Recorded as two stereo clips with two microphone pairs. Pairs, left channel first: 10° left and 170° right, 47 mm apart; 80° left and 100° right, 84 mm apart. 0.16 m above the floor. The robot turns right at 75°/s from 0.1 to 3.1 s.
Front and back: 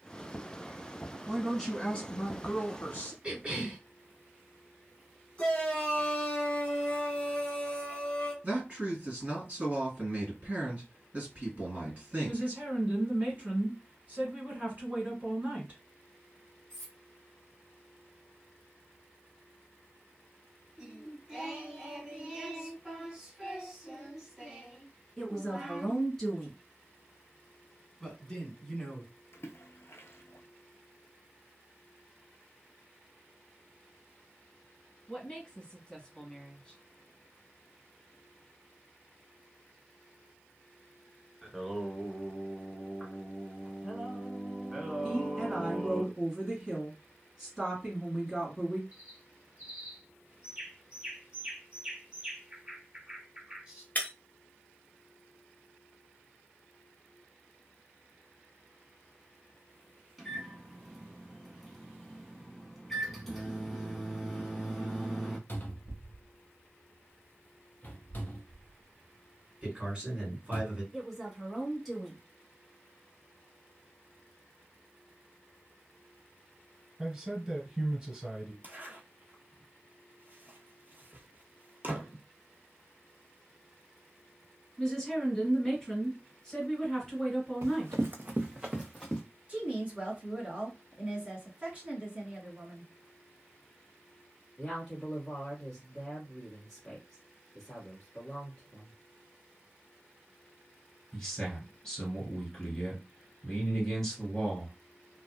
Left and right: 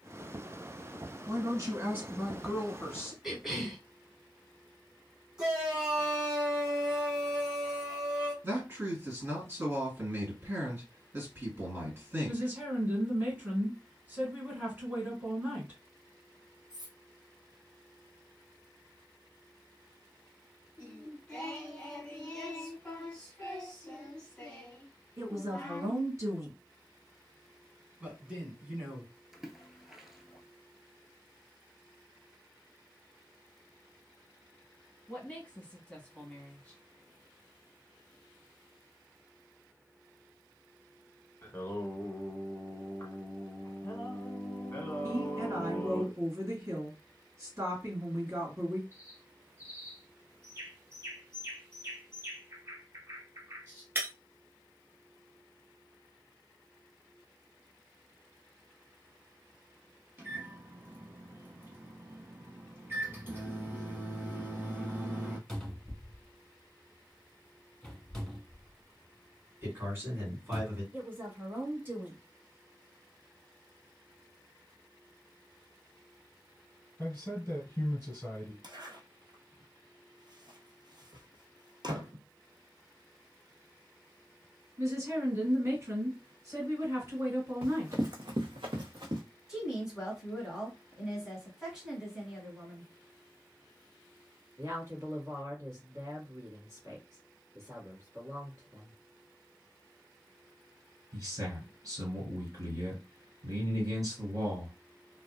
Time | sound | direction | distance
1.3 | a woman speaking | 110° right | 1.2 m
3.2 | a cough | 175° left | 1.1 m
5.4 | a shout | 30° right | 1.2 m
8.4 | a man speaking | 140° right | 2 m
12.2 | a woman speaking | 150° right | 1.9 m
16.7 | cutlery clinking | 70° right | 1.6 m
20.8 | singing | 130° left | 1.5 m
25.2 | a woman speaking | 65° right | 2 m
28.0 | a man speaking | 45° right | 1.2 m
29.3 | a splash | 10° right | 0.6 m
35.1 | a woman speaking | 40° left | 1.1 m
41.4 | singing | 105° left | 0.7 m
45.0 | a woman speaking | 95° right | 1.8 m
48.9 | a bird | 110° right | 1.4 m
54.0 | breaking glass | 40° right | 1.2 m
60.2 | a microwave | 85° right | 0.9 m
65.5 | a cupboard door | straight ahead | 1.1 m
69.6 | a man speaking | 120° right | 1.7 m
70.9 | a woman speaking | 80° right | 1.1 m
77.0 | a man speaking | 130° left | 1.3 m
78.6 | a zipper | 125° right | 0.9 m
84.8 | a woman speaking | 60° right | 2.0 m
87.6 | running footsteps | 160° right | 0.8 m
89.5 | a woman speaking | straight behind | 1.7 m
94.6 | a woman speaking | 70° right | 1.3 m
101.1 | a man speaking | 70° right | 1.8 m